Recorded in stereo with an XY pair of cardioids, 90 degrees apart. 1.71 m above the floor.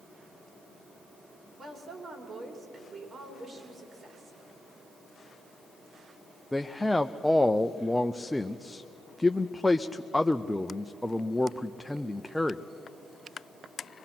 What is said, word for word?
Well, so long, boys, and we all wish you success. They have all, long since, given place to other buildings of a more pretending character.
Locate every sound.
1.6 s a woman speaking: 45° right, 4.5 m
6.5 s a man speaking: 10° left, 0.6 m